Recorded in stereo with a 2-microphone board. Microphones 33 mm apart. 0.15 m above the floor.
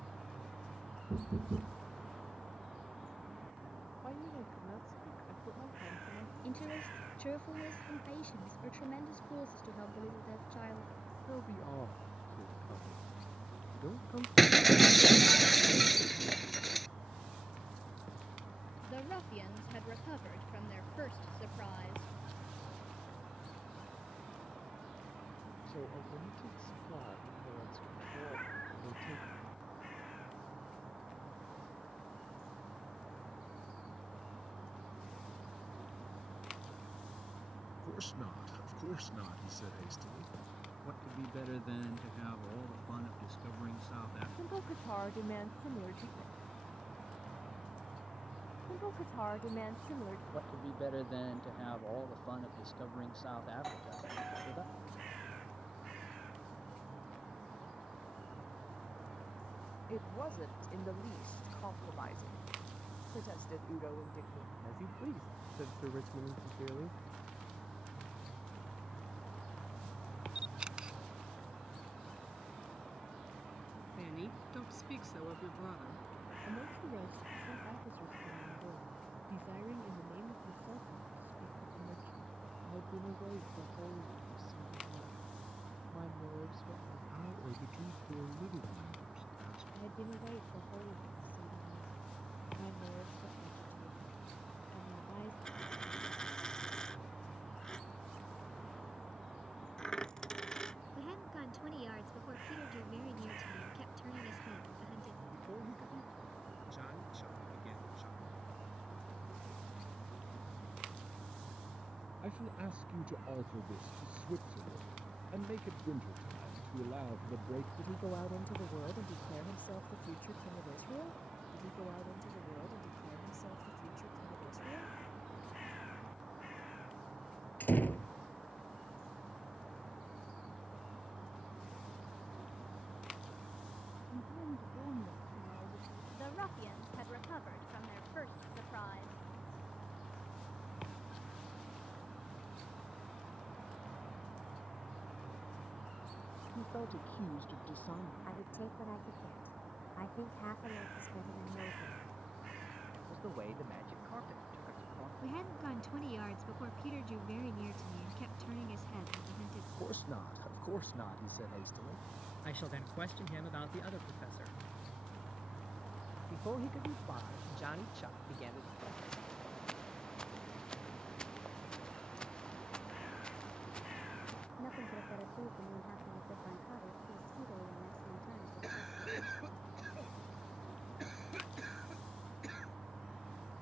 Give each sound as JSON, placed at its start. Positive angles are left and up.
{"t": 1.1, "sound": "knocking", "side_deg": -50}
{"t": 4.0, "sound": "a woman speaking", "side_deg": 15}
{"t": 6.4, "sound": "a woman speaking", "side_deg": 40}
{"t": 11.3, "sound": "a man speaking", "side_deg": 60}
{"t": 14.4, "sound": "breaking glass", "side_deg": 5}
{"t": 18.8, "sound": "a woman speaking", "side_deg": 40}
{"t": 25.7, "sound": "a woman speaking", "side_deg": 30}
{"t": 28.3, "sound": "a cat meowing", "side_deg": 35}
{"t": 37.8, "sound": "a man speaking", "side_deg": 0}
{"t": 40.8, "sound": "a man speaking", "side_deg": 10}
{"t": 44.4, "sound": "a woman speaking", "side_deg": 75}
{"t": 48.7, "sound": "a woman speaking", "side_deg": 55}
{"t": 50.3, "sound": "a man speaking", "side_deg": 20}
{"t": 53.6, "sound": "a doorbell", "side_deg": 5}
{"t": 59.9, "sound": "a woman speaking", "side_deg": 40}
{"t": 64.6, "sound": "a man speaking", "side_deg": -15}
{"t": 70.3, "sound": "a camera shutter", "side_deg": -25}
{"t": 74.0, "sound": "a woman speaking", "side_deg": 0}
{"t": 76.5, "sound": "a woman speaking", "side_deg": -65}
{"t": 82.6, "sound": "a woman speaking", "side_deg": -10}
{"t": 87.1, "sound": "a man speaking", "side_deg": -25}
{"t": 89.7, "sound": "a woman speaking", "side_deg": 70}
{"t": 95.5, "sound": "a dropped coin", "side_deg": 20}
{"t": 101.0, "sound": "a woman speaking", "side_deg": -5}
{"t": 105.3, "sound": "a man speaking", "side_deg": -5}
{"t": 112.2, "sound": "a man speaking", "side_deg": -40}
{"t": 117.8, "sound": "a woman speaking", "side_deg": 55}
{"t": 121.5, "sound": "a woman speaking", "side_deg": 5}
{"t": 127.6, "sound": "a door slam", "side_deg": 65}
{"t": 134.1, "sound": "a woman speaking", "side_deg": 30}
{"t": 136.1, "sound": "a woman speaking", "side_deg": 85}
{"t": 146.6, "sound": "a woman speaking", "side_deg": 55}
{"t": 148.2, "sound": "a woman speaking", "side_deg": 80}
{"t": 152.9, "sound": "a man speaking", "side_deg": -55}
{"t": 155.2, "sound": "a woman speaking", "side_deg": 15}
{"t": 159.8, "sound": "a man speaking", "side_deg": 60}
{"t": 162.4, "sound": "a man speaking", "side_deg": 50}
{"t": 166.3, "sound": "a man speaking", "side_deg": 5}
{"t": 168.8, "sound": "footsteps", "side_deg": 20}
{"t": 174.6, "sound": "a woman speaking", "side_deg": 30}
{"t": 178.6, "sound": "a cough", "side_deg": -10}